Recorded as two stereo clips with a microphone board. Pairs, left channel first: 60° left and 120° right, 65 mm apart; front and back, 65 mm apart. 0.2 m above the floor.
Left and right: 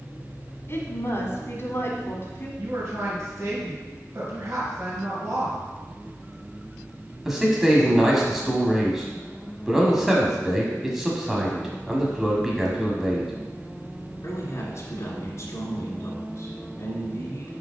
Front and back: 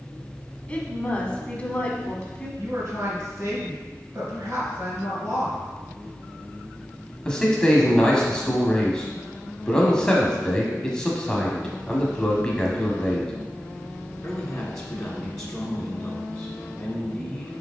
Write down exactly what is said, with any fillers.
It must be delightful to feel you are trying to save me, but perhaps I am not lost. For six days and nights the storm raged, but on the seventh day it subsided, and the flood began to abate. Early habits began to get strongly indulged, and indeed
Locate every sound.
0.7 s a woman speaking: 55° left, 1.3 m
2.6 s a woman speaking: 150° right, 3 m
7.2 s a man speaking: 50° right, 1.3 m
14.2 s a man speaking: 75° left, 1.5 m